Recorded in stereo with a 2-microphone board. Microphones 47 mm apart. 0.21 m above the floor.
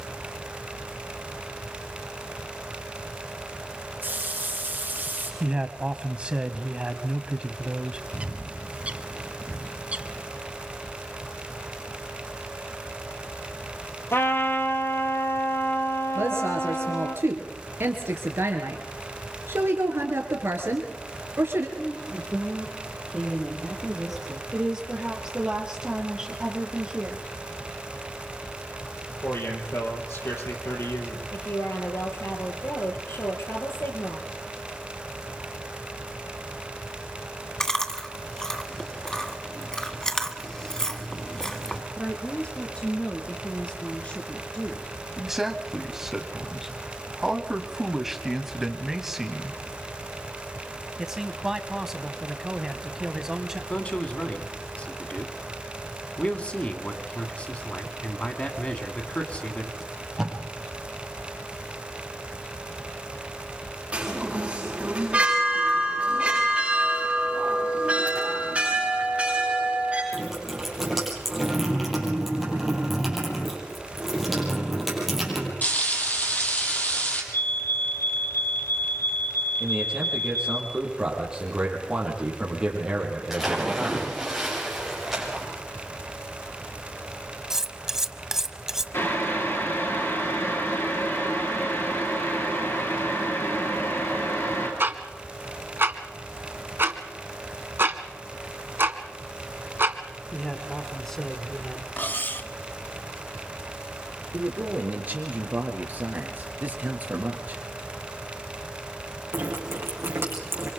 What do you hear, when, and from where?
4.0 s a running tap: 45° right (ahead or behind), 5.5 m
5.4 s a man speaking: 20° right (ahead or behind), 1.1 m
8.1 s a bird: 30° right (ahead or behind), 0.7 m
14.1 s a trumpet: 55° left (ahead or behind), 1.5 m
16.1 s a woman speaking: 60° right (ahead or behind), 3 m
21.8 s a woman speaking: 5° right (ahead or behind), 5 m
24.5 s a woman speaking: 15° right (ahead or behind), 4 m
29.2 s a man speaking: 75° left (ahead or behind), 5 m
31.3 s a woman speaking: 70° left (ahead or behind), 4.5 m
37.6 s chewing: 15° left (ahead or behind), 1.6 m
42.0 s a woman speaking: 25° left (ahead or behind), 2.5 m
45.2 s a man speaking: 10° right (ahead or behind), 1.6 m
51.0 s a man speaking: 10° right (ahead or behind), 1.1 m
53.7 s a man speaking: 30° left (ahead or behind), 1.9 m
59.8 s tape being pulled: 10° right (ahead or behind), 5 m
63.9 s a chime: 20° right (ahead or behind), 9.5 m
70.1 s dripping: centre (ahead or behind), 7.5 m
75.6 s frying: 35° left (ahead or behind), 3 m
77.3 s a fire alarm: 55° left (ahead or behind), 8 m
79.6 s a man speaking: 15° right (ahead or behind), 6 m
83.3 s a splash: 5° right (ahead or behind), 9 m
87.5 s cutlery clinking: 10° right (ahead or behind), 0.6 m
88.9 s boiling: 70° left (ahead or behind), 4.5 m
94.8 s ticking: 50° right (ahead or behind), 1.8 m
100.3 s a man speaking: 10° left (ahead or behind), 1.6 m
102.0 s cutlery clinking: 45° left (ahead or behind), 0.7 m
104.3 s a man speaking: 40° right (ahead or behind), 3 m
109.3 s dripping: 55° right (ahead or behind), 5 m